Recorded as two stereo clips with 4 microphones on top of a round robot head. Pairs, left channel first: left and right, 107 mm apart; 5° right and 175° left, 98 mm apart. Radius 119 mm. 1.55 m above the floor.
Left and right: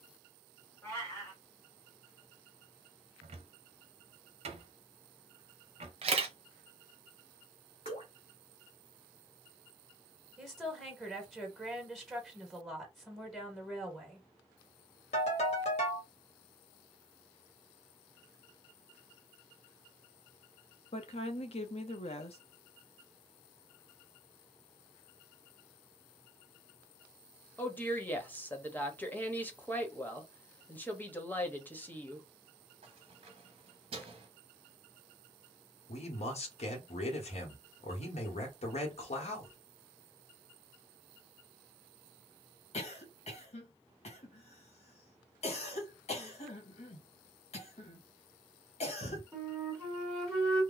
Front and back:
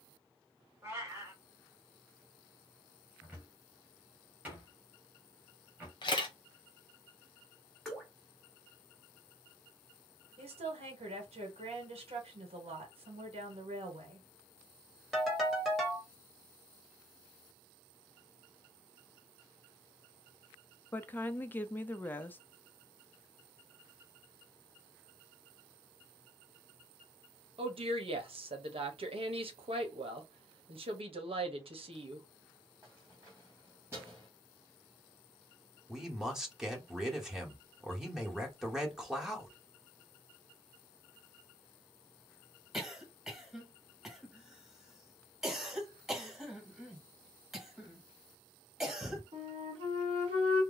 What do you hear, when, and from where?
0.8 s a cat meowing: 140° left, 1.0 m
3.2 s a cupboard door: 105° right, 0.9 m
6.0 s a camera shutter: 55° right, 0.6 m
7.8 s dripping: 80° left, 1.4 m
10.4 s a woman speaking: 175° left, 1.5 m
15.1 s a ringtone: 85° left, 1.6 m
20.9 s a woman speaking: 65° left, 0.7 m
27.6 s a woman speaking: 160° left, 1.3 m
32.8 s keys jangling: 110° right, 1.3 m
35.9 s a man speaking: 90° left, 1.3 m
42.7 s a cough: 90° left, 1.7 m
49.3 s a flute: 175° left, 1.8 m